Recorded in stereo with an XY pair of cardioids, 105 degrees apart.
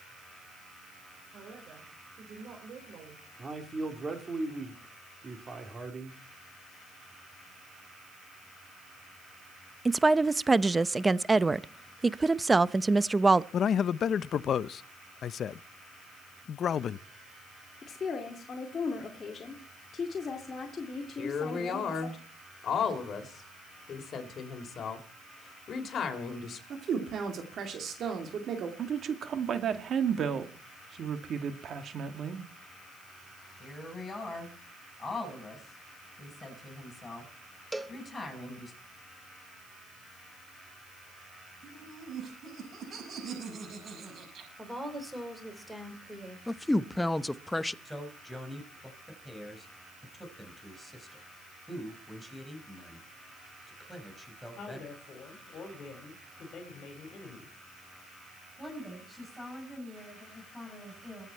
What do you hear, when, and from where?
1.3 s a man speaking: 60° right, 4 m
3.4 s a man speaking: 30° right, 3.5 m
9.8 s a woman speaking: 15° right, 0.6 m
13.5 s a man speaking: 60° left, 0.5 m
17.8 s a woman speaking: 40° left, 2 m
21.2 s a woman speaking: 55° left, 3.5 m
26.7 s a woman speaking: 55° right, 3 m
28.8 s a woman speaking: 55° right, 2 m
33.6 s a woman speaking: 30° left, 8.5 m
37.7 s a cowbell: 10° right, 0.9 m
41.6 s laughter: 55° right, 5.5 m
44.6 s a woman speaking: 5° right, 4.5 m
46.5 s a woman speaking: 15° left, 0.8 m
47.9 s a man speaking: straight ahead, 5 m
54.6 s a man speaking: 60° left, 4 m
58.6 s a woman speaking: 10° right, 8 m